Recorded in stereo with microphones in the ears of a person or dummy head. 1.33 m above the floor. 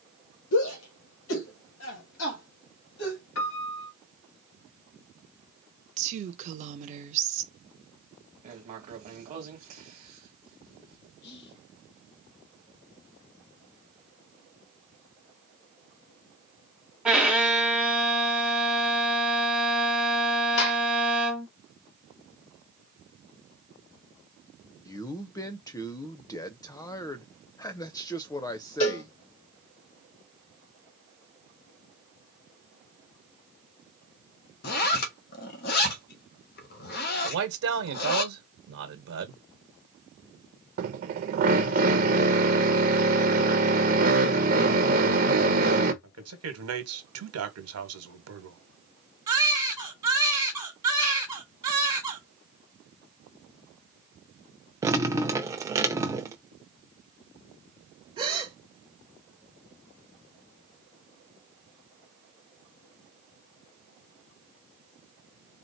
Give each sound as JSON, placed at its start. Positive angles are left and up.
{"t": 0.5, "sound": "a shout", "side_deg": 85, "distance_m": 1.0}
{"t": 3.4, "sound": "a piano", "side_deg": 75, "distance_m": 2.5}
{"t": 6.0, "sound": "a woman speaking", "side_deg": -35, "distance_m": 0.7}
{"t": 8.4, "sound": "writing", "side_deg": -40, "distance_m": 1.2}
{"t": 11.2, "sound": "whispering", "side_deg": 65, "distance_m": 1.1}
{"t": 17.1, "sound": "a violin", "side_deg": -5, "distance_m": 0.8}
{"t": 20.6, "sound": "a gunshot", "side_deg": 70, "distance_m": 1.3}
{"t": 24.9, "sound": "a man speaking", "side_deg": 15, "distance_m": 0.6}
{"t": 28.8, "sound": "a cowbell", "side_deg": 40, "distance_m": 2.5}
{"t": 34.6, "sound": "a zipper", "side_deg": 60, "distance_m": 1.1}
{"t": 37.2, "sound": "a man speaking", "side_deg": -75, "distance_m": 1.2}
{"t": 40.8, "sound": "a drill", "side_deg": -45, "distance_m": 0.8}
{"t": 46.0, "sound": "a man speaking", "side_deg": -80, "distance_m": 1.3}
{"t": 49.3, "sound": "a baby crying", "side_deg": -20, "distance_m": 1.2}
{"t": 54.8, "sound": "dripping", "side_deg": -20, "distance_m": 0.6}
{"t": 58.2, "sound": "a gasp", "side_deg": -30, "distance_m": 0.9}